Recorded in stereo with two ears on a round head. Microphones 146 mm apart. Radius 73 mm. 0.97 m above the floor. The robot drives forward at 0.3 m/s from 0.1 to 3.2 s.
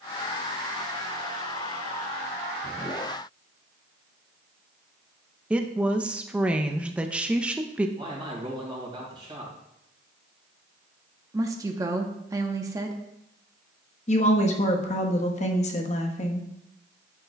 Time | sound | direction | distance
5.5 | a woman speaking | 10° right (ahead or behind) | 0.7 m
8.0 | a man speaking | 30° right (ahead or behind) | 3.5 m
11.3 | a woman speaking | 20° right (ahead or behind) | 0.8 m
14.1 | a woman speaking | 45° left (ahead or behind) | 1.2 m